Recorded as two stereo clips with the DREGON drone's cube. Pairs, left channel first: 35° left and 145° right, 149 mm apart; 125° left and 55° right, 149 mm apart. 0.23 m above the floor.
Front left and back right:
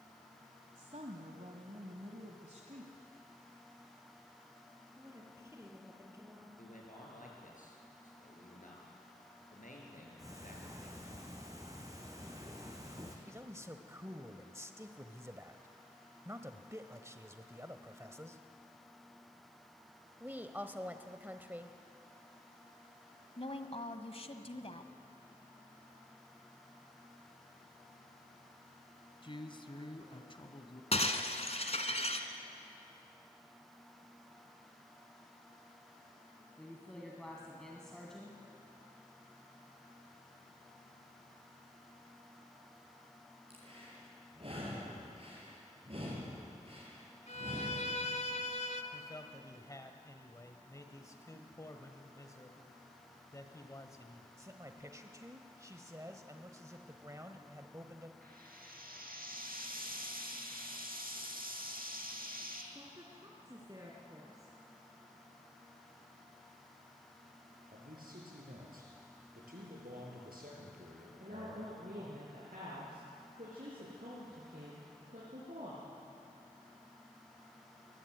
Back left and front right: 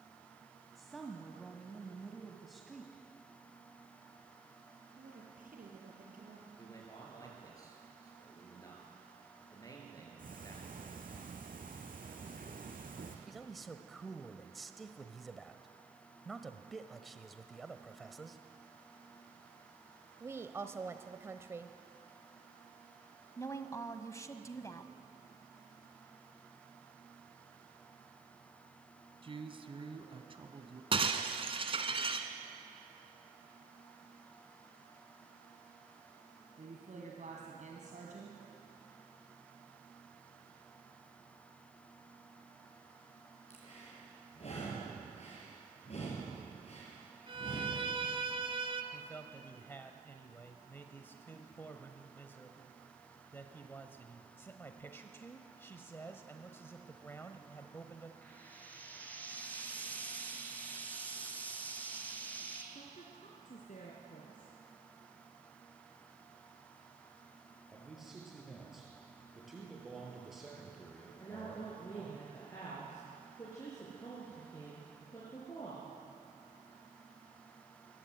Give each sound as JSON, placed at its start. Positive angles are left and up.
{"t": 0.8, "sound": "a woman speaking", "azimuth_deg": -145, "distance_m": 1.8}
{"t": 5.0, "sound": "a woman speaking", "azimuth_deg": -75, "distance_m": 6.0}
{"t": 6.6, "sound": "a man speaking", "azimuth_deg": 60, "distance_m": 6.0}
{"t": 10.2, "sound": "ticking", "azimuth_deg": -80, "distance_m": 3.0}
{"t": 13.3, "sound": "a man speaking", "azimuth_deg": -145, "distance_m": 1.1}
{"t": 20.2, "sound": "a woman speaking", "azimuth_deg": -90, "distance_m": 1.0}
{"t": 23.4, "sound": "a woman speaking", "azimuth_deg": 60, "distance_m": 1.4}
{"t": 29.2, "sound": "a man speaking", "azimuth_deg": -10, "distance_m": 1.8}
{"t": 30.9, "sound": "breaking glass", "azimuth_deg": -5, "distance_m": 1.6}
{"t": 36.6, "sound": "a woman speaking", "azimuth_deg": -50, "distance_m": 2.5}
{"t": 43.5, "sound": "breathing", "azimuth_deg": 170, "distance_m": 6.0}
{"t": 47.3, "sound": "a violin", "azimuth_deg": 0, "distance_m": 1.5}
{"t": 48.9, "sound": "a man speaking", "azimuth_deg": 65, "distance_m": 1.5}
{"t": 54.4, "sound": "a man speaking", "azimuth_deg": 180, "distance_m": 1.2}
{"t": 58.2, "sound": "frying", "azimuth_deg": -155, "distance_m": 2.5}
{"t": 62.7, "sound": "a woman speaking", "azimuth_deg": 150, "distance_m": 3.0}
{"t": 67.7, "sound": "a man speaking", "azimuth_deg": -145, "distance_m": 7.0}
{"t": 71.2, "sound": "a woman speaking", "azimuth_deg": -165, "distance_m": 5.5}